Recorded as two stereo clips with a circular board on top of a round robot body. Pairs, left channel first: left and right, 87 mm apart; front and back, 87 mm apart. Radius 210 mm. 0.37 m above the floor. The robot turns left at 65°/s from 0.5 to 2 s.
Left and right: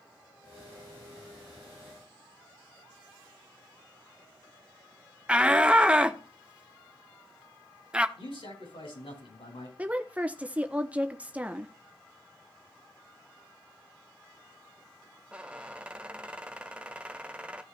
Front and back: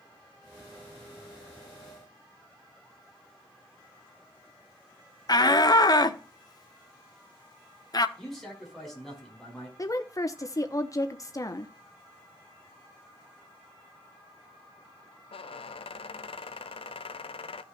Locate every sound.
5.3 s a shout: 15° right, 1.5 m
8.2 s a man speaking: 85° left, 5 m
9.8 s a woman speaking: 25° right, 1.2 m
15.3 s a squeak: 10° right, 0.5 m